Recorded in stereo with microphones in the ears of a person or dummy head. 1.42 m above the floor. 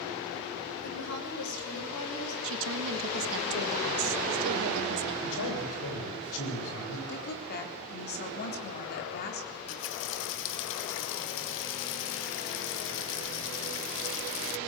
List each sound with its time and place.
0.8 s a woman speaking: 85° left, 6 m
2.4 s a woman speaking: 70° right (ahead or behind), 1.7 m
5.2 s a man speaking: 75° left (ahead or behind), 8 m
7.1 s a woman speaking: 50° left (ahead or behind), 4 m
9.5 s a running tap: 60° left (ahead or behind), 0.9 m